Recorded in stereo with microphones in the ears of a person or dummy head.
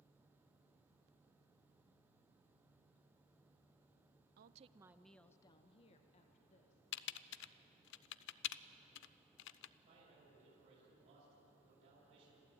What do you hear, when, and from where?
4.4 s a woman speaking: 50° right (ahead or behind), 0.8 m; by 6.8 s 50° left (ahead or behind), 2.5 m
6.9 s typing on a keyboard: 75° left (ahead or behind), 0.7 m
9.8 s a man speaking: 30° right (ahead or behind), 9.5 m